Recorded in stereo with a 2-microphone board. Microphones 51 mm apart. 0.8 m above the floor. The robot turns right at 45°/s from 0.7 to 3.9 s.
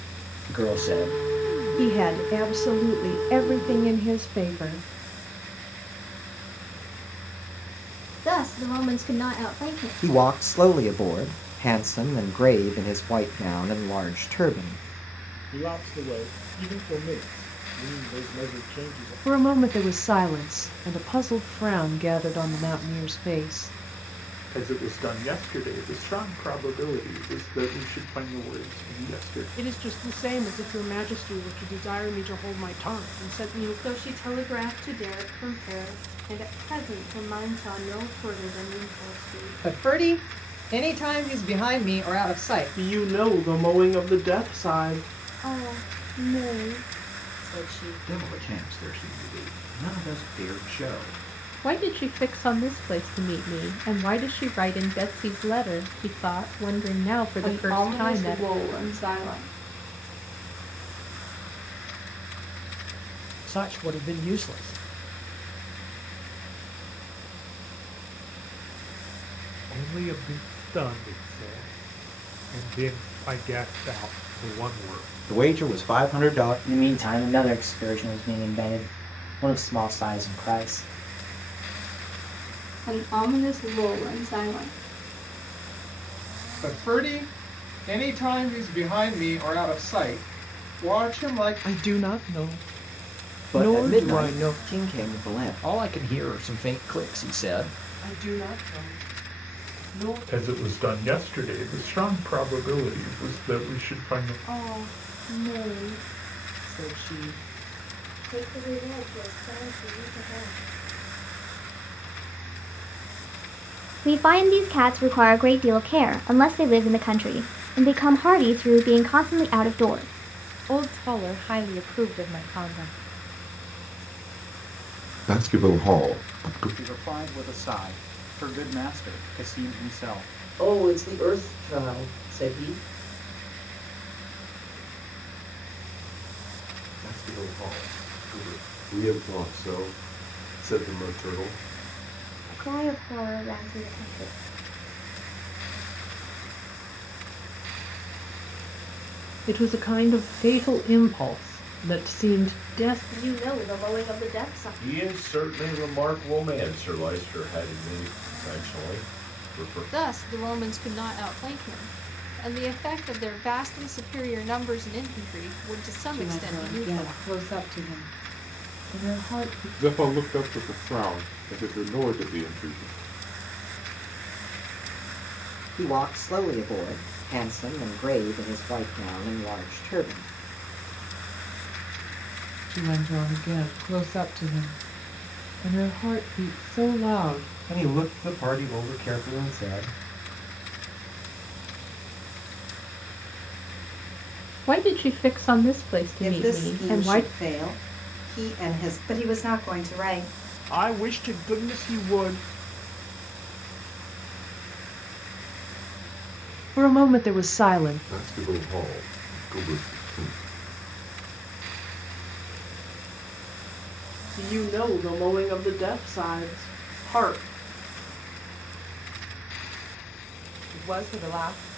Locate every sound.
0.5 s a man speaking: 35° right (ahead or behind), 1.2 m; by 1.2 s 50° right (ahead or behind), 1.2 m
1.8 s a woman speaking: 135° left, 0.6 m; by 4.9 s 130° right, 0.6 m
8.2 s a woman speaking: 40° left (ahead or behind), 0.7 m
10.0 s a man speaking: 55° left (ahead or behind), 0.6 m
15.5 s a man speaking: 35° left (ahead or behind), 1.0 m
19.2 s a woman speaking: 10° right (ahead or behind), 0.5 m
24.5 s a man speaking: 65° left (ahead or behind), 1.1 m
29.6 s a woman speaking: 25° left (ahead or behind), 0.6 m
33.8 s a woman speaking: 30° right (ahead or behind), 1.2 m
39.6 s a woman speaking: 20° left (ahead or behind), 0.8 m
42.8 s a woman speaking: 20° right (ahead or behind), 1.1 m
45.4 s a woman speaking: 5° left (ahead or behind), 1.1 m
48.1 s a man speaking: 20° left (ahead or behind), 1.9 m
51.6 s a woman speaking: 35° left (ahead or behind), 0.7 m
57.4 s a woman speaking: 45° right (ahead or behind), 1.7 m
63.5 s a man speaking: 20° left (ahead or behind), 0.6 m
69.7 s a man speaking: 35° right (ahead or behind), 0.5 m
75.3 s a man speaking: 15° left (ahead or behind), 0.7 m
76.7 s a man speaking: 35° left (ahead or behind), 1.0 m
82.9 s a woman speaking: 20° left (ahead or behind), 1.8 m
86.6 s a woman speaking: 15° left (ahead or behind), 2.0 m
91.6 s a woman speaking: 15° left (ahead or behind), 0.5 m
93.5 s a man speaking: 20° left (ahead or behind), 1.2 m
95.6 s a man speaking: 10° left (ahead or behind), 0.7 m
98.0 s a woman speaking: centre (ahead or behind), 2.5 m
100.3 s a man speaking: 45° right (ahead or behind), 1.4 m
104.4 s a woman speaking: 40° left (ahead or behind), 1.1 m
108.3 s a woman speaking: 45° left (ahead or behind), 1.4 m
114.0 s a woman speaking: 30° right (ahead or behind), 0.5 m
120.7 s a woman speaking: 30° right (ahead or behind), 0.5 m
125.3 s a man speaking: 20° right (ahead or behind), 0.6 m
126.8 s a man speaking: 60° right (ahead or behind), 0.9 m
130.6 s a woman speaking: 40° right (ahead or behind), 2 m
137.0 s a man speaking: 5° left (ahead or behind), 1.9 m
138.9 s a man speaking: 70° left (ahead or behind), 1.3 m
142.5 s a woman speaking: 60° left (ahead or behind), 1.1 m
149.5 s a woman speaking: 60° left (ahead or behind), 0.7 m
153.1 s a woman speaking: 45° left (ahead or behind), 1.3 m
154.8 s a man speaking: 30° left (ahead or behind), 1.6 m
159.9 s a woman speaking: 5° right (ahead or behind), 0.7 m
166.1 s a woman speaking: centre (ahead or behind), 1.1 m
169.8 s a man speaking: 10° right (ahead or behind), 1.0 m
175.8 s a man speaking: 50° left (ahead or behind), 1.2 m
182.7 s a woman speaking: 10° left (ahead or behind), 0.9 m
187.7 s a man speaking: 50° left (ahead or behind), 1.5 m
194.7 s a woman speaking: 35° left (ahead or behind), 0.7 m
196.2 s a woman speaking: 15° left (ahead or behind), 1.5 m
199.1 s a woman speaking: 5° right (ahead or behind), 1.5 m
200.7 s a woman speaking: 20° left (ahead or behind), 0.7 m
206.8 s a woman speaking: 5° left (ahead or behind), 0.6 m
208.1 s a man speaking: 10° right (ahead or behind), 1.5 m
214.4 s a woman speaking: 5° left (ahead or behind), 1.6 m
220.7 s a woman speaking: 40° right (ahead or behind), 0.9 m